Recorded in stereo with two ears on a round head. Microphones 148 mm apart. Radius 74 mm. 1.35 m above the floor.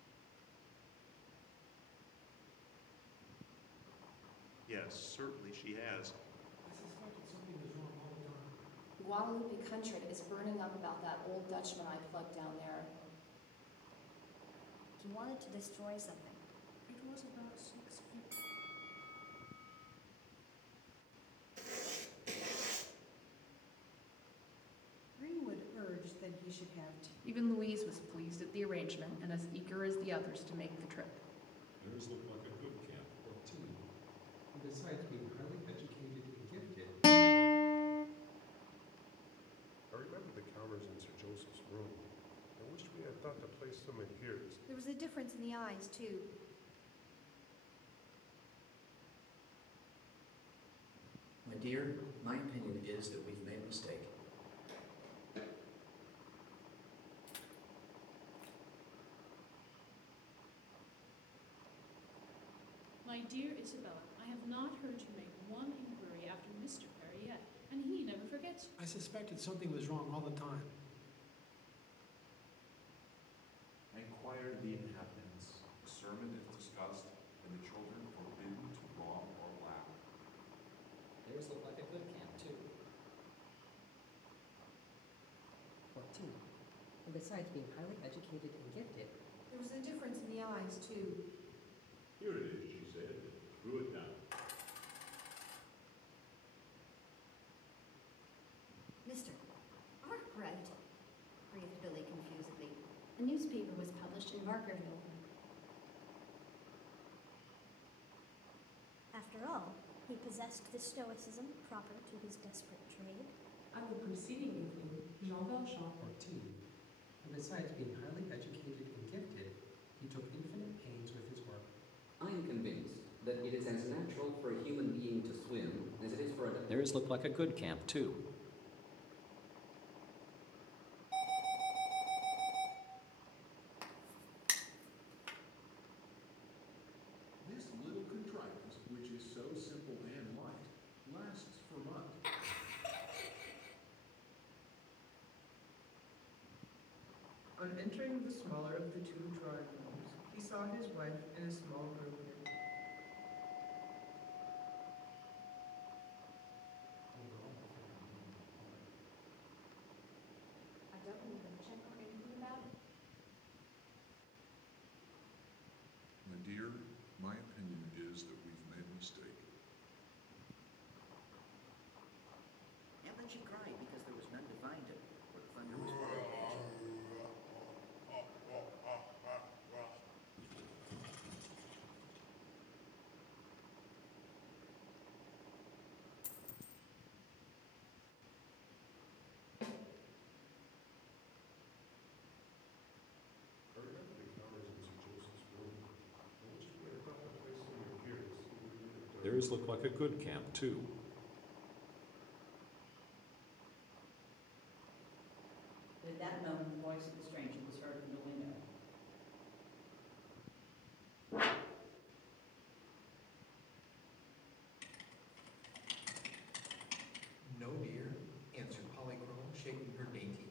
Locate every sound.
4.7 s a man speaking: 50° left (ahead or behind), 0.8 m
6.6 s a man speaking: 80° right, 2 m
9.0 s a woman speaking: 40° left (ahead or behind), 2.5 m
15.0 s a woman speaking: 25° left (ahead or behind), 1.1 m
16.9 s a woman speaking: 70° left (ahead or behind), 2 m
18.3 s a bell: 15° right (ahead or behind), 1.7 m
21.6 s writing: 50° right (ahead or behind), 0.9 m
25.2 s a woman speaking: 45° left (ahead or behind), 1.2 m
27.2 s a woman speaking: 5° right (ahead or behind), 1.1 m
31.8 s a man speaking: 55° right (ahead or behind), 2 m
33.2 s a man speaking: 20° right (ahead or behind), 4 m
37.0 s a guitar: 30° left (ahead or behind), 0.6 m
39.9 s a man speaking: 20° left (ahead or behind), 0.9 m
44.7 s a woman speaking: 5° left (ahead or behind), 0.7 m
51.5 s a man speaking: 65° right (ahead or behind), 2.5 m
54.7 s footsteps: 65° right (ahead or behind), 3 m
57.3 s crushing: 30° left (ahead or behind), 1.2 m
63.0 s a woman speaking: 50° right (ahead or behind), 0.9 m
68.8 s a man speaking: centre (ahead or behind), 1.1 m
73.9 s a man speaking: 20° right (ahead or behind), 4.5 m
75.8 s a man speaking: 75° left (ahead or behind), 2.5 m
81.2 s a man speaking: 60° right (ahead or behind), 2.0 m
86.0 s a man speaking: 40° left (ahead or behind), 0.6 m
89.5 s a woman speaking: 30° right (ahead or behind), 2.5 m
92.2 s a man speaking: 35° right (ahead or behind), 1.4 m
94.3 s a dropped coin: 45° left (ahead or behind), 1.9 m
99.0 s a woman speaking: 10° left (ahead or behind), 2 m
103.2 s a woman speaking: 45° left (ahead or behind), 1.8 m
109.1 s a woman speaking: 15° right (ahead or behind), 0.7 m
113.7 s a woman speaking: 75° right (ahead or behind), 4.5 m
116.0 s a man speaking: 20° left (ahead or behind), 3 m
122.2 s a man speaking: 25° right (ahead or behind), 1.3 m
126.7 s a man speaking: 5° right (ahead or behind), 0.6 m
131.1 s an alarm: 5° right (ahead or behind), 4 m
133.8 s a crack: 15° right (ahead or behind), 1.0 m
137.4 s a man speaking: 40° right (ahead or behind), 1.8 m
142.2 s laughter: 55° left (ahead or behind), 1.4 m
147.6 s a woman speaking: 60° right (ahead or behind), 2 m
152.4 s a clink: 65° left (ahead or behind), 1.3 m
157.1 s a man speaking: 40° right (ahead or behind), 3.5 m
160.9 s a woman speaking: 15° right (ahead or behind), 1.4 m
166.2 s a man speaking: 75° right (ahead or behind), 0.9 m
173.0 s a man speaking: 80° right, 0.7 m
175.6 s laughter: 55° left (ahead or behind), 0.7 m
180.4 s crumpling: 10° left (ahead or behind), 4 m
186.2 s a dropped coin: 25° left (ahead or behind), 0.8 m
189.6 s a snare drum: 75° left (ahead or behind), 1.8 m
193.7 s a man speaking: 55° right (ahead or behind), 4 m
199.2 s a man speaking: 15° right (ahead or behind), 0.7 m
206.0 s a woman speaking: 35° right (ahead or behind), 2.5 m
211.3 s a whoosh: 10° left (ahead or behind), 0.8 m
214.8 s writing: 50° left (ahead or behind), 2 m
217.4 s a man speaking: 5° left (ahead or behind), 3 m